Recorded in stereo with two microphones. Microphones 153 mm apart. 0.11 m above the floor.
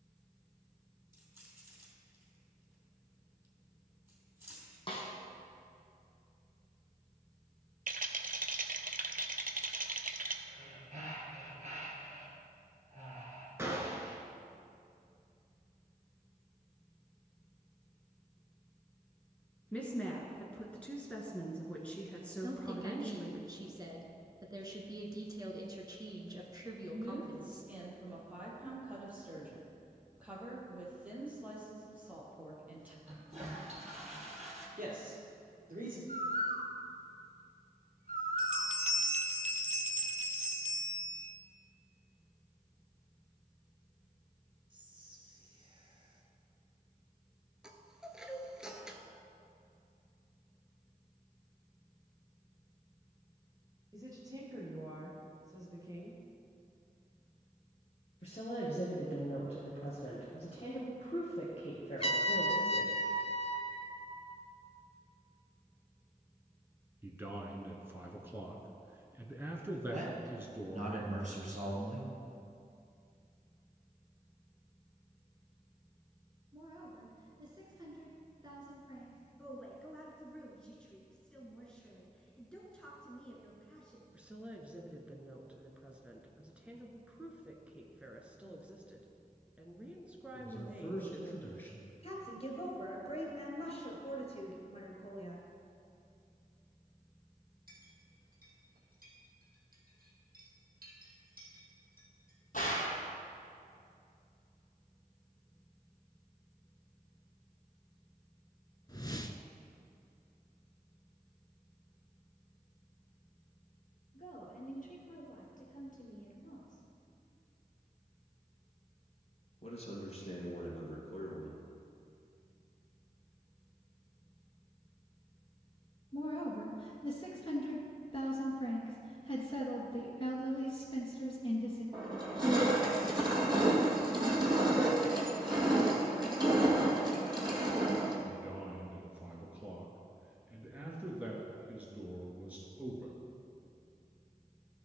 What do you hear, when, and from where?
1.1 s keys jangling: 15° right (ahead or behind), 3 m
4.9 s a snare drum: 35° left (ahead or behind), 2.5 m
7.9 s a rattle: 70° right (ahead or behind), 0.7 m
10.4 s breathing: 50° right (ahead or behind), 2.5 m
13.6 s a gunshot: 15° right (ahead or behind), 1.4 m
19.7 s a woman speaking: 10° left (ahead or behind), 1.3 m
22.4 s a woman speaking: 25° right (ahead or behind), 1.2 m
26.8 s a woman speaking: 10° right (ahead or behind), 3 m
33.0 s a toilet flushing: 45° right (ahead or behind), 2.5 m
34.8 s a man speaking: 65° right (ahead or behind), 3 m
36.1 s a bird: 65° right (ahead or behind), 1.0 m
38.4 s a bell: 55° right (ahead or behind), 0.8 m
44.7 s whispering: 35° right (ahead or behind), 1.6 m
47.6 s a chime: 5° right (ahead or behind), 0.9 m
53.9 s a woman speaking: 25° right (ahead or behind), 2 m
58.2 s a woman speaking: 35° left (ahead or behind), 2 m
62.0 s a trumpet: 40° left (ahead or behind), 0.6 m
67.0 s a man speaking: 15° right (ahead or behind), 1.1 m
69.9 s a man speaking: 50° right (ahead or behind), 2.5 m
76.5 s a woman speaking: 30° right (ahead or behind), 1.7 m
79.4 s a woman speaking: 5° left (ahead or behind), 1.5 m
84.1 s a woman speaking: 10° right (ahead or behind), 1.2 m
90.3 s a man speaking: 15° left (ahead or behind), 1.9 m
92.0 s a woman speaking: 40° left (ahead or behind), 1.9 m
97.7 s a clink: 75° right (ahead or behind), 2.5 m
102.5 s a gunshot: 55° left (ahead or behind), 2 m
108.9 s a whoosh: 25° left (ahead or behind), 0.5 m
114.1 s a woman speaking: 60° left (ahead or behind), 2.5 m
119.6 s a man speaking: 45° left (ahead or behind), 2.5 m
126.1 s a woman speaking: 30° left (ahead or behind), 1.3 m
131.9 s crushing: 30° right (ahead or behind), 2.0 m
138.2 s a man speaking: 10° right (ahead or behind), 1.7 m